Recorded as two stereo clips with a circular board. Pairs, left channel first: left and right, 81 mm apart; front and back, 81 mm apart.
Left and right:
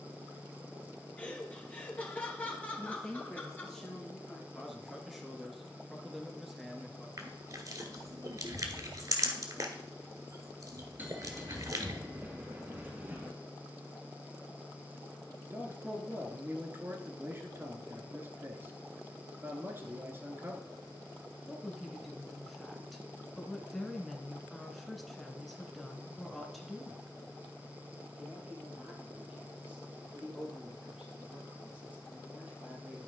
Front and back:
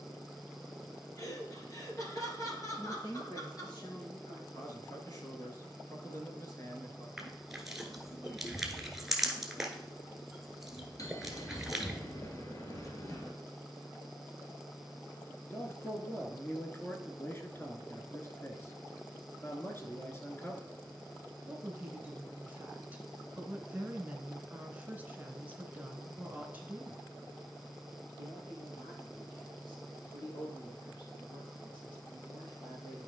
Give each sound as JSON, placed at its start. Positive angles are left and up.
{"t": 1.2, "sound": "laughter", "azimuth_deg": 25, "distance_m": 1.8}
{"t": 2.8, "sound": "a woman speaking", "azimuth_deg": 10, "distance_m": 3.5}
{"t": 4.5, "sound": "a man speaking", "azimuth_deg": 0, "distance_m": 1.4}
{"t": 7.2, "sound": "crushing", "azimuth_deg": -95, "distance_m": 1.2}
{"t": 11.0, "sound": "a bell", "azimuth_deg": -30, "distance_m": 1.6}
{"t": 15.5, "sound": "a man speaking", "azimuth_deg": -45, "distance_m": 1.4}
{"t": 21.5, "sound": "a woman speaking", "azimuth_deg": 175, "distance_m": 1.2}
{"t": 28.2, "sound": "a man speaking", "azimuth_deg": -15, "distance_m": 3.5}